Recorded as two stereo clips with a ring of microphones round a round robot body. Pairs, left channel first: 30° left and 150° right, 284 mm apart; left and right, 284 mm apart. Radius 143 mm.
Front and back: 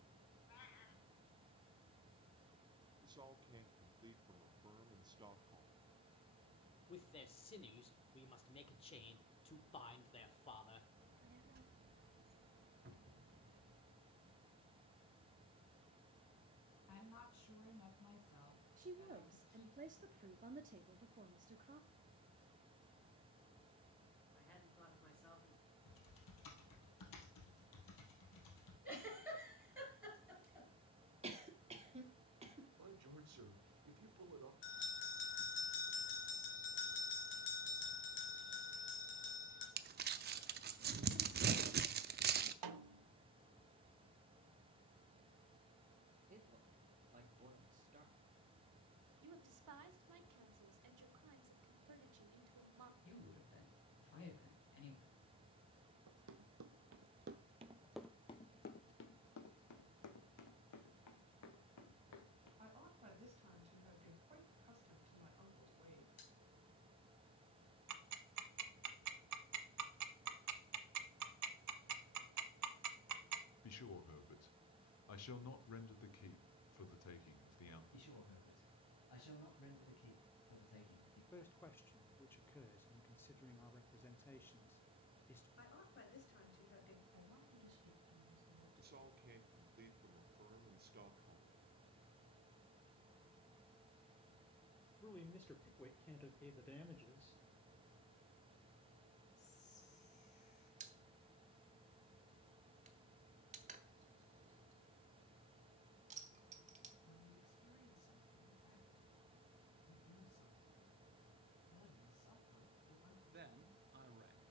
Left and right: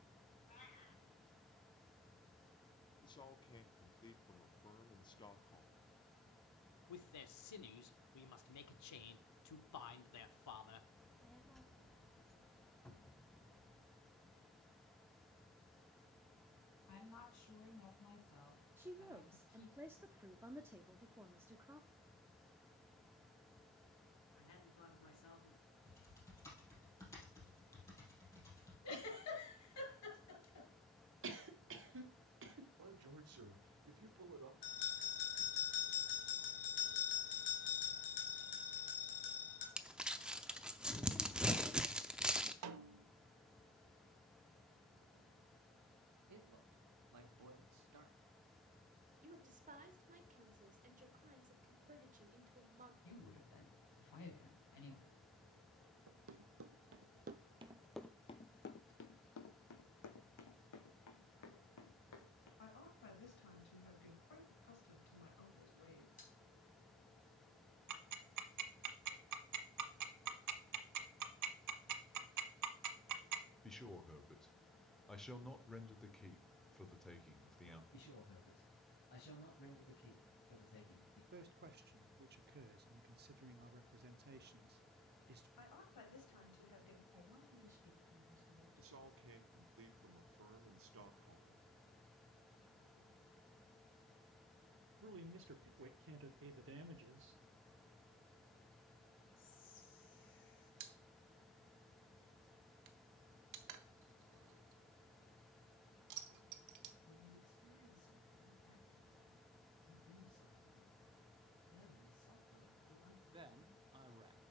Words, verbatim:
This all can't be complete from a firm in Stockholm. With their sinews, we must make a chain to bind their father. I'm not sure enough myself. She rose and placed the proof on the table before Mister Cropper. I hadn't thought of myself. By George, sir, if you pull it up... It looked like Gordon's start. You have despised my counsels, and your clients have converted you into a monk. You would have been, if I had been, anyway. I ought by this time to have been quite accustomed to my uncle's ways. Be sure, Herbert, I shall not render the keep for the taking of the apple. Be sure, Herbert, I shall not render the keep for the taking of the... The first question which occurs when considering our representations is... I ought by this time to have been... I want you to speak, Mister Herbert. This all can't be complete from a firm in Stockholm. Surely Mister Pickwick can't have paid the damages. When we experience something intensely, we gain something, then we suffer for untold... Then I rang.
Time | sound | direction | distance
0.5 | a cat meowing | 25° left | 2 m
3.0 | a man speaking | 150° left | 0.7 m
6.9 | a man speaking | 100° left | 1.3 m
11.0 | a child speaking | straight behind | 0.7 m
12.8 | a cupboard door | 170° left | 1.1 m
16.9 | a woman speaking | 60° left | 5 m
18.8 | a woman speaking | 165° right | 0.7 m
24.4 | a woman speaking | 115° left | 2 m
25.9 | typing on a keyboard | 10° left | 3 m
28.8 | a giggle | 125° left | 5 m
31.2 | a cough | 90° right | 1.6 m
32.8 | a man speaking | 125° right | 1.7 m
34.6 | a bell | 80° left | 2.5 m
39.8 | crumpling | 175° right | 0.6 m
42.6 | a snare drum | 130° right | 0.7 m
46.3 | a man speaking | 90° right | 1.3 m
49.2 | a woman speaking | 150° right | 1.3 m
53.0 | a man speaking | 80° left | 4.5 m
56.1 | running footsteps | 125° right | 1.1 m
62.6 | a woman speaking | 140° left | 4 m
66.2 | a pop | 25° left | 4.5 m
67.9 | ticking | 120° right | 1.0 m
73.6 | a man speaking | straight ahead | 1.2 m
77.9 | a man speaking | 35° left | 2.5 m
81.3 | a man speaking | 50° right | 0.8 m
85.6 | a woman speaking | 80° left | 3.5 m
87.1 | a man speaking | 170° right | 2.5 m
88.8 | a man speaking | 105° right | 1.2 m
95.0 | a man speaking | 55° right | 1.0 m
99.4 | whispering | 80° left | 1.0 m
100.8 | a pop | 85° right | 1.0 m
107.0 | a man speaking | 15° left | 4 m
113.2 | a man speaking | 150° right | 0.9 m